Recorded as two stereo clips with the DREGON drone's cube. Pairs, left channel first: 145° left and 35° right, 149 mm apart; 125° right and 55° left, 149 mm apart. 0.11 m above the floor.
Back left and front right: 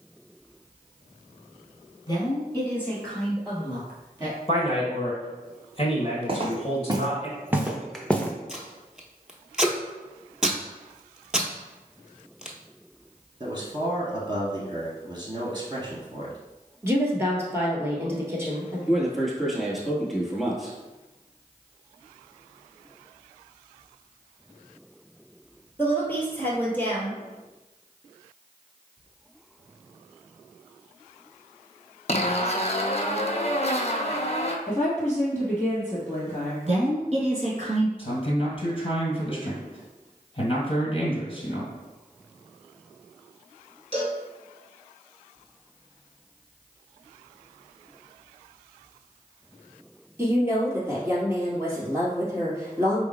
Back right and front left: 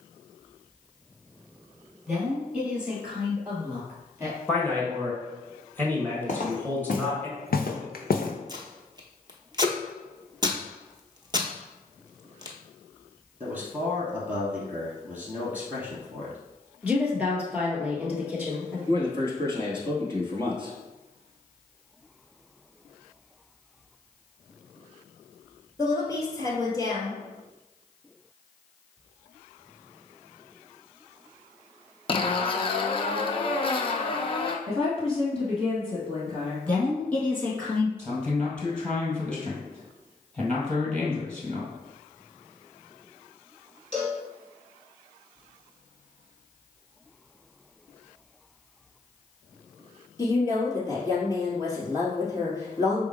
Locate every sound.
2.1 s a woman speaking: 135° left, 1.7 m; by 4.4 s 10° right, 1.7 m
4.5 s a man speaking: 165° left, 1.4 m
6.3 s footsteps: 90° right, 1.5 m; by 8.3 s 140° right, 0.8 m
8.5 s tape being pulled: 45° left, 0.8 m
13.4 s a man speaking: 15° right, 1.5 m
16.8 s a woman speaking: 5° right, 1.1 m
18.9 s a man speaking: 125° right, 1.1 m
25.8 s a woman speaking: 155° right, 1.3 m
32.1 s a zipper: 175° right, 0.6 m
34.7 s a woman speaking: 125° right, 1.9 m
36.7 s a woman speaking: 55° right, 1.9 m
38.0 s a man speaking: 155° left, 1.5 m
43.9 s a cowbell: 40° right, 1.7 m
50.2 s a woman speaking: 90° right, 1.5 m